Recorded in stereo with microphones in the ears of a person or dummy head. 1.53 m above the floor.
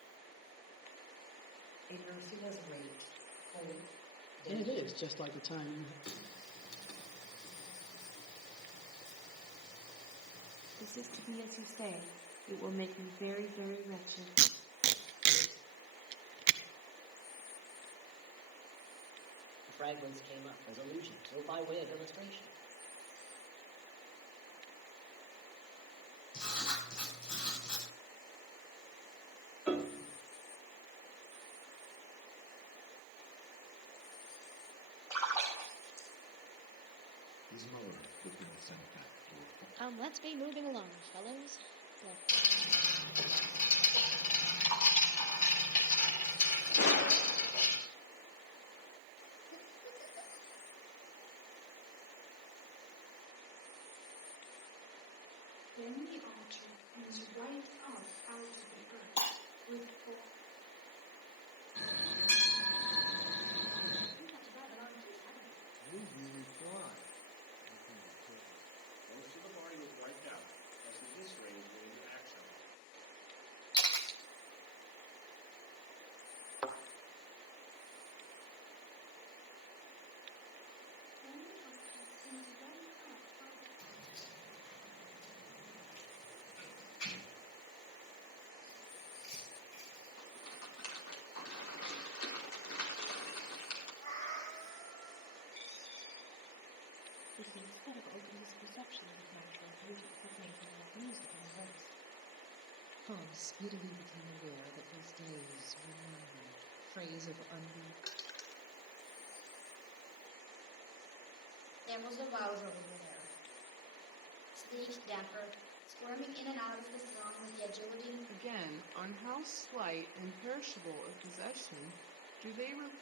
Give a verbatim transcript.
A merciless weight, cold. And it is, just like the time. This is to be as you say. It will make me very, very wretched. The fragments came up as allusions, or by way of illustration. Um, let's be moving along, fellows. Yeah. Then the archer was right up out of the earth with four. You really fly. Most of the party was wiped out, as the East Range went into action. It is instead of opening his perception of the natural beauty that made him like music in the voice. Hans speedily became aware that his days were numbered. Phrase of unbelief. There was a Wowzer over there. Sleek, dapper, squirming in and out of the throng with the agility. Again, on how slight and perishable a possession do they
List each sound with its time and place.
1.9 s a woman speaking: 60° left (ahead or behind), 4 m; by 4.9 s 45° left (ahead or behind), 6 m
4.5 s a man speaking: 30° left (ahead or behind), 1.0 m
6.0 s a running tap: 80° left, 3.5 m
10.8 s a woman speaking: 15° left (ahead or behind), 1.7 m
14.4 s tape being pulled: 65° right (ahead or behind), 0.6 m
19.7 s a man speaking: 30° right (ahead or behind), 1.6 m
26.3 s writing: 85° left, 6 m
29.7 s a piano: 5° left (ahead or behind), 1.8 m
35.1 s a splash: 15° left (ahead or behind), 3.5 m
37.5 s a man speaking: 45° left (ahead or behind), 1.7 m
39.8 s a woman speaking: 35° right (ahead or behind), 0.6 m
42.3 s dripping: 50° left (ahead or behind), 3.5 m
46.8 s a gunshot: 60° left (ahead or behind), 0.9 m
49.5 s a giggle: 70° left (ahead or behind), 2 m
55.8 s a woman speaking: 80° left, 6.5 m
59.2 s breaking glass: 65° left (ahead or behind), 5.5 m
61.8 s a bell: 75° left (ahead or behind), 3 m
64.2 s a woman speaking: 35° left (ahead or behind), 5 m
65.8 s a man speaking: 55° left (ahead or behind), 1.3 m
69.1 s a man speaking: 65° left (ahead or behind), 2.5 m
73.7 s a camera shutter: 25° left (ahead or behind), 1.1 m
76.6 s a thud: centre (ahead or behind), 2 m
81.2 s a woman speaking: 15° left (ahead or behind), 3.5 m
83.8 s keys jangling: 75° left (ahead or behind), 8 m
90.2 s a rattle: 85° left, 3.5 m
94.0 s a cat meowing: 45° left (ahead or behind), 5 m
95.5 s a dropped coin: 75° left (ahead or behind), 5.5 m
97.4 s a woman speaking: 45° left (ahead or behind), 1.6 m
103.1 s a woman speaking: 25° right (ahead or behind), 1.1 m
108.0 s crushing: 25° left (ahead or behind), 3.5 m
111.9 s a woman speaking: 85° left, 4.5 m
118.3 s a woman speaking: 40° right (ahead or behind), 0.8 m